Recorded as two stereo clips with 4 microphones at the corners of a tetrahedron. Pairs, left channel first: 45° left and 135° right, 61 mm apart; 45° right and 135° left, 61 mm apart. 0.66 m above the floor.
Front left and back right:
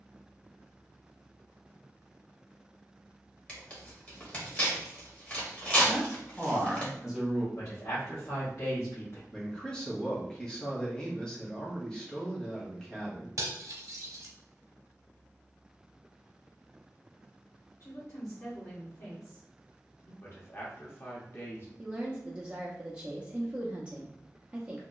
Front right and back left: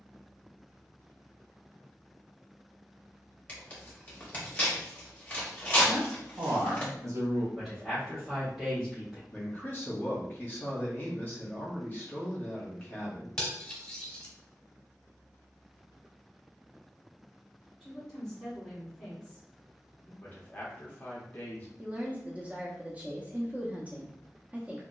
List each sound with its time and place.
3.5 s tearing paper: straight ahead, 1.2 m
5.9 s a man speaking: 145° left, 1.0 m
7.6 s a man speaking: 55° left, 1.0 m
9.3 s a man speaking: 20° right, 1.1 m
13.4 s cutlery clinking: 120° right, 0.9 m
17.8 s a woman speaking: 40° left, 2.0 m
20.2 s a man speaking: 10° left, 0.8 m
21.8 s a woman speaking: 170° left, 0.5 m